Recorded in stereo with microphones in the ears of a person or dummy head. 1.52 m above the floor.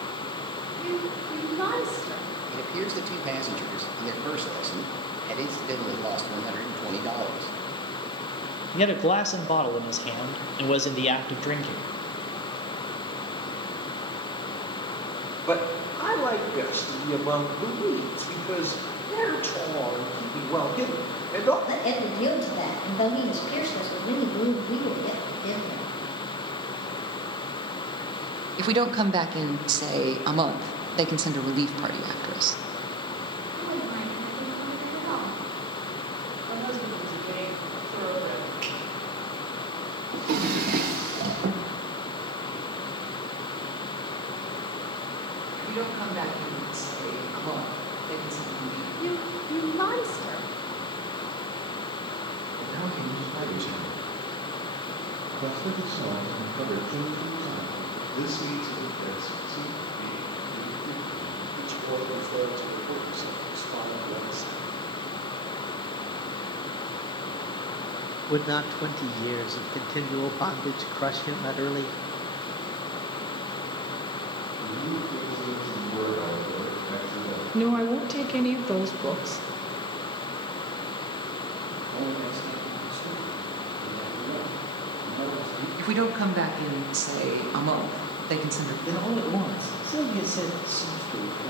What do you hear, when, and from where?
0.8 s a woman speaking: centre (ahead or behind), 1.8 m
2.5 s a man speaking: 15° right (ahead or behind), 1.6 m
8.7 s a man speaking: 40° left (ahead or behind), 0.7 m
15.5 s a man speaking: 10° left (ahead or behind), 2.5 m
21.7 s a woman speaking: 45° left (ahead or behind), 1.7 m
28.6 s a woman speaking: 30° right (ahead or behind), 0.8 m
33.5 s a woman speaking: 75° right (ahead or behind), 6.5 m
36.5 s a woman speaking: 45° right (ahead or behind), 4.5 m
38.6 s a finger snap: 60° right (ahead or behind), 2.5 m
40.1 s a drawer: 60° right (ahead or behind), 1.3 m
45.6 s a woman speaking: 10° right (ahead or behind), 4 m
49.0 s a woman speaking: 25° left (ahead or behind), 0.8 m
52.6 s a man speaking: 60° right (ahead or behind), 5 m
55.3 s a man speaking: 30° right (ahead or behind), 2.0 m
58.1 s a man speaking: 75° left (ahead or behind), 2 m
61.6 s a man speaking: 80° right, 3.5 m
68.3 s a man speaking: 25° left (ahead or behind), 0.5 m
74.6 s a man speaking: 30° left (ahead or behind), 3 m
77.5 s a woman speaking: centre (ahead or behind), 1.4 m
81.8 s a man speaking: 50° right (ahead or behind), 3 m
85.8 s a woman speaking: 80° right, 1.2 m
88.8 s a man speaking: 10° left (ahead or behind), 2.5 m